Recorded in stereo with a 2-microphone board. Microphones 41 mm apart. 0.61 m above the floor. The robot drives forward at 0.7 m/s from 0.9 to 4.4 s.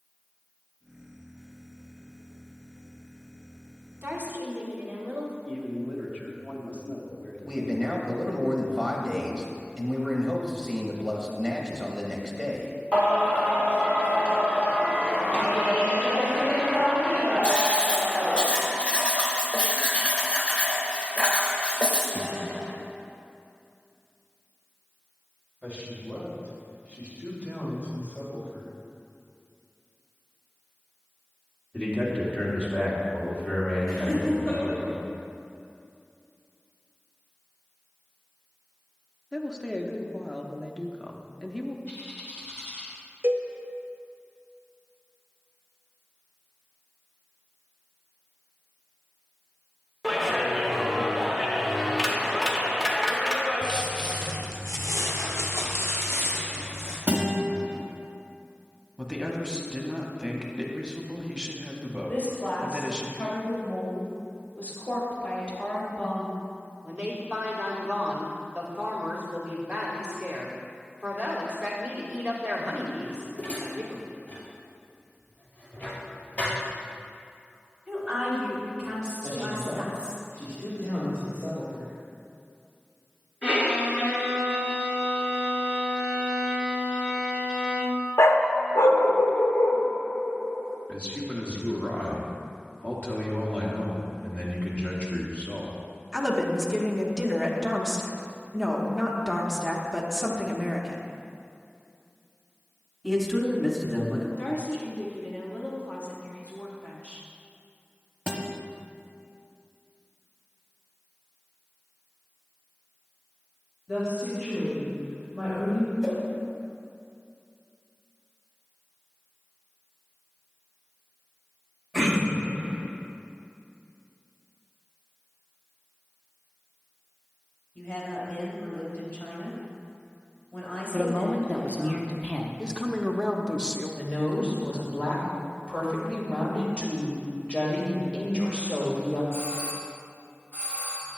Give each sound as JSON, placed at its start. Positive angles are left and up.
{"t": 4.0, "sound": "a woman speaking", "side_deg": -45, "distance_m": 1.3}
{"t": 5.5, "sound": "a man speaking", "side_deg": 25, "distance_m": 1.1}
{"t": 7.5, "sound": "a man speaking", "side_deg": -5, "distance_m": 0.8}
{"t": 12.9, "sound": "singing", "side_deg": 30, "distance_m": 3.0}
{"t": 17.4, "sound": "writing", "side_deg": 35, "distance_m": 1.5}
{"t": 22.1, "sound": "a guitar", "side_deg": -35, "distance_m": 1.3}
{"t": 25.6, "sound": "a man speaking", "side_deg": 35, "distance_m": 2.5}
{"t": 31.7, "sound": "a man speaking", "side_deg": 30, "distance_m": 1.6}
{"t": 33.9, "sound": "laughter", "side_deg": 45, "distance_m": 1.7}
{"t": 39.3, "sound": "a woman speaking", "side_deg": 15, "distance_m": 0.6}
{"t": 41.9, "sound": "a bird", "side_deg": 60, "distance_m": 1.9}
{"t": 43.2, "sound": "a cowbell", "side_deg": -60, "distance_m": 0.6}
{"t": 50.0, "sound": "a clap", "side_deg": 0, "distance_m": 1.2}
{"t": 53.6, "sound": "footsteps", "side_deg": 30, "distance_m": 1.1}
{"t": 57.1, "sound": "a guitar", "side_deg": -40, "distance_m": 2.5}
{"t": 59.0, "sound": "a man speaking", "side_deg": -20, "distance_m": 0.8}
{"t": 62.1, "sound": "a woman speaking", "side_deg": 45, "distance_m": 2.5}
{"t": 66.8, "sound": "a woman speaking", "side_deg": -20, "distance_m": 1.9}
{"t": 73.0, "sound": "dishes clattering", "side_deg": 40, "distance_m": 2.5}
{"t": 77.9, "sound": "a woman speaking", "side_deg": -15, "distance_m": 2.5}
{"t": 79.2, "sound": "a man speaking", "side_deg": 65, "distance_m": 1.7}
{"t": 83.4, "sound": "a violin", "side_deg": 30, "distance_m": 2.5}
{"t": 88.2, "sound": "a dog barking", "side_deg": 85, "distance_m": 0.5}
{"t": 90.9, "sound": "a man speaking", "side_deg": 30, "distance_m": 1.3}
{"t": 96.1, "sound": "a woman speaking", "side_deg": -5, "distance_m": 0.9}
{"t": 103.0, "sound": "a man speaking", "side_deg": 5, "distance_m": 1.2}
{"t": 104.4, "sound": "a woman speaking", "side_deg": 35, "distance_m": 0.8}
{"t": 108.3, "sound": "a guitar", "side_deg": 25, "distance_m": 0.8}
{"t": 113.9, "sound": "a woman speaking", "side_deg": 10, "distance_m": 2.0}
{"t": 116.0, "sound": "a whoosh", "side_deg": 0, "distance_m": 1.9}
{"t": 121.9, "sound": "throat clearing", "side_deg": 10, "distance_m": 1.7}
{"t": 127.8, "sound": "a woman speaking", "side_deg": 50, "distance_m": 2.5}
{"t": 130.9, "sound": "a man speaking", "side_deg": 35, "distance_m": 0.8}
{"t": 132.6, "sound": "a woman speaking", "side_deg": -15, "distance_m": 0.6}
{"t": 133.9, "sound": "a woman speaking", "side_deg": 25, "distance_m": 2.0}
{"t": 139.3, "sound": "a doorbell", "side_deg": 60, "distance_m": 3.0}